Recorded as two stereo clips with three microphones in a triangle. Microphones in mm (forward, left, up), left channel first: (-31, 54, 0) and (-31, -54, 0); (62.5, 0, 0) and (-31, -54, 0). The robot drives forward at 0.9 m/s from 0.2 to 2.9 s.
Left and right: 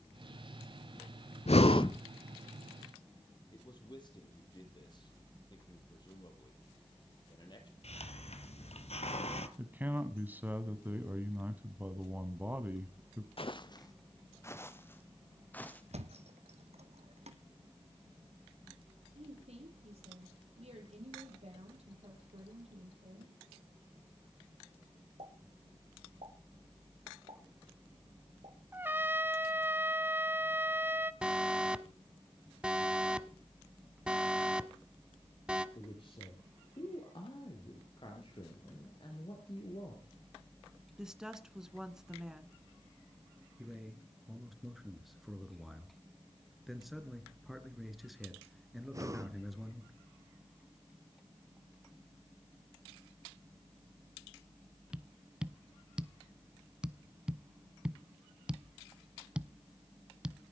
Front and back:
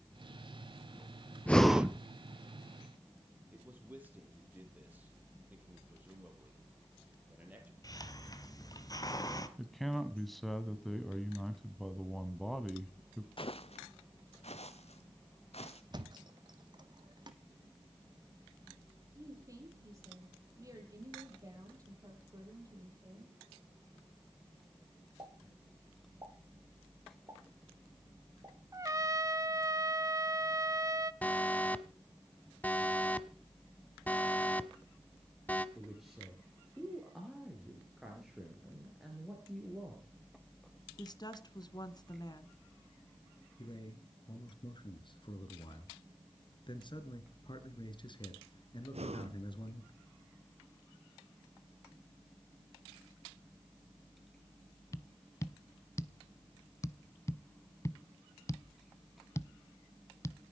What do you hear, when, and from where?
1.5 s breathing: 105° left, 0.6 m; by 2.0 s 135° left, 0.9 m
3.5 s a man speaking: 135° left, 4.5 m
7.8 s a hiss: 85° left, 1.3 m
9.6 s a man speaking: 55° right, 1.0 m
13.4 s footsteps: 60° left, 0.7 m; by 15.8 s 15° left, 3 m
15.9 s a thud: 100° right, 1.4 m
19.1 s a woman speaking: 95° right, 6.5 m
25.2 s a pop: 95° right, 5 m
28.7 s a trumpet: 140° right, 0.6 m
31.2 s an alarm: 25° right, 1.0 m
35.8 s a man speaking: 125° left, 3.5 m
41.0 s a woman speaking: 5° right, 1.6 m
43.6 s a man speaking: straight ahead, 2.5 m
48.9 s breathing: 150° right, 1.0 m
54.9 s tapping: 15° right, 0.7 m